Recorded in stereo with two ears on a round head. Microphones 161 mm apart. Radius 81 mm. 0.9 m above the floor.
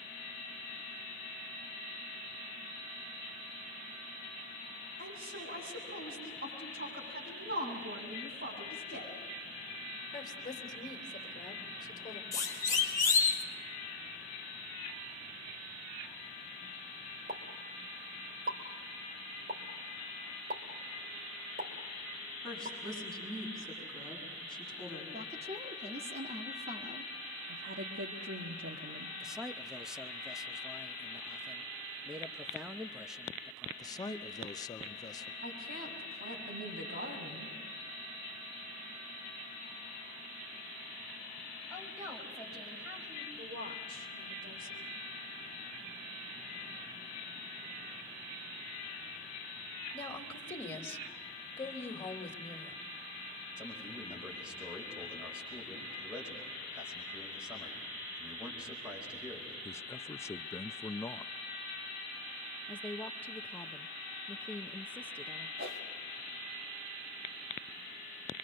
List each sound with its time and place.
5.0 s a woman speaking: 55° right (ahead or behind), 7.5 m
10.1 s a woman speaking: 25° left (ahead or behind), 4 m
12.3 s a siren: 20° left (ahead or behind), 5.5 m; by 13.4 s 15° left (ahead or behind), 5 m
17.3 s a pop: 50° right (ahead or behind), 2.5 m
22.4 s a woman speaking: 5° left (ahead or behind), 7 m
25.1 s a woman speaking: 35° right (ahead or behind), 1.8 m
27.5 s a woman speaking: 70° right (ahead or behind), 1.2 m
29.2 s a man speaking: 5° right (ahead or behind), 0.8 m
33.8 s a man speaking: 20° left (ahead or behind), 0.8 m
35.4 s a woman speaking: 50° right (ahead or behind), 6 m
41.7 s a woman speaking: centre (ahead or behind), 6.5 m
43.4 s a woman speaking: 50° right (ahead or behind), 3.5 m
49.9 s a woman speaking: 25° left (ahead or behind), 1.7 m
53.6 s a man speaking: 5° right (ahead or behind), 5.5 m
59.6 s a man speaking: 15° left (ahead or behind), 0.5 m
62.7 s a woman speaking: 10° left (ahead or behind), 0.6 m
65.6 s a whoosh: 55° right (ahead or behind), 2 m